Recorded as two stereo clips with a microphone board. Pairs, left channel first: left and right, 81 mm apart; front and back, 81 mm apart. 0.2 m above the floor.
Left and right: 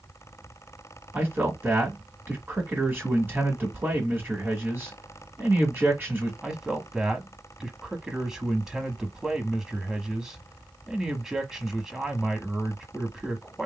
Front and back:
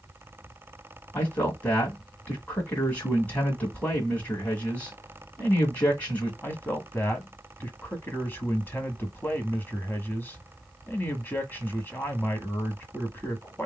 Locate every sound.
1.1 s a man speaking: 50° right, 1.8 m
6.4 s a man speaking: 15° right, 1.1 m